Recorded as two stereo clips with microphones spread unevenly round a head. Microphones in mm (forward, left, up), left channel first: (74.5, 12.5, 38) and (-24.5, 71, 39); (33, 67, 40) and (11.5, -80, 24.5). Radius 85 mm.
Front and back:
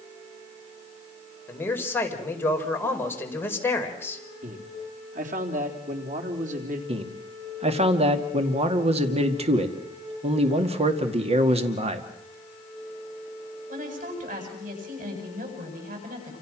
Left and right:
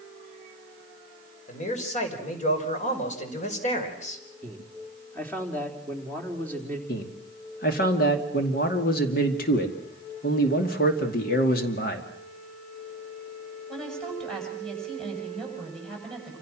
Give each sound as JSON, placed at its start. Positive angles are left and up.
{"t": 1.5, "sound": "a man speaking", "azimuth_deg": 40, "distance_m": 5.0}
{"t": 4.4, "sound": "a man speaking", "azimuth_deg": 160, "distance_m": 4.0}
{"t": 6.9, "sound": "a man speaking", "azimuth_deg": 115, "distance_m": 2.5}
{"t": 13.7, "sound": "a woman speaking", "azimuth_deg": 170, "distance_m": 8.5}